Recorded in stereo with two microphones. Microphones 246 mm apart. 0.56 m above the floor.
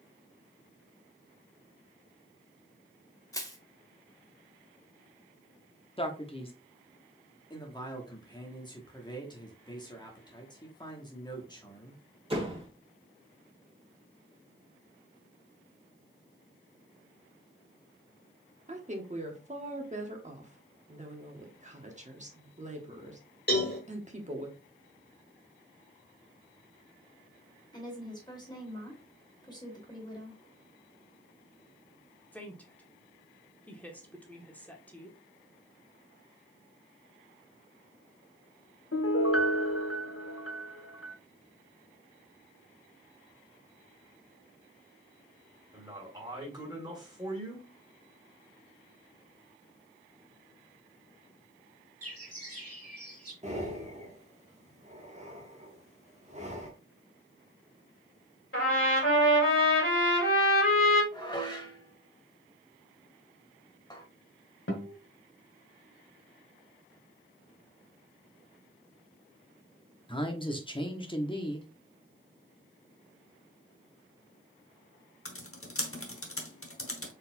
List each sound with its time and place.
3.3 s crushing: 15° left (ahead or behind), 0.8 m
6.0 s a man speaking: 25° left (ahead or behind), 0.8 m
7.5 s a man speaking: 20° left (ahead or behind), 0.9 m
12.3 s a door slam: 25° right (ahead or behind), 1.3 m
18.7 s a woman speaking: 30° right (ahead or behind), 1.0 m
23.5 s a cowbell: 45° left (ahead or behind), 1.6 m
27.7 s a woman speaking: 20° left (ahead or behind), 2.5 m
32.3 s a woman speaking: 5° left (ahead or behind), 1.0 m
38.9 s a piano: 75° left (ahead or behind), 0.6 m
45.7 s a man speaking: 15° right (ahead or behind), 1.8 m
52.0 s a bird: 90° right, 1.6 m
53.4 s breathing: 30° right (ahead or behind), 1.2 m
58.5 s a trumpet: 55° left (ahead or behind), 1.9 m
61.1 s dishes clattering: 15° left (ahead or behind), 1.6 m
64.7 s a guitar: 60° left (ahead or behind), 1.0 m
70.1 s a man speaking: 20° left (ahead or behind), 0.9 m
75.2 s typing on a keyboard: 65° left (ahead or behind), 1.0 m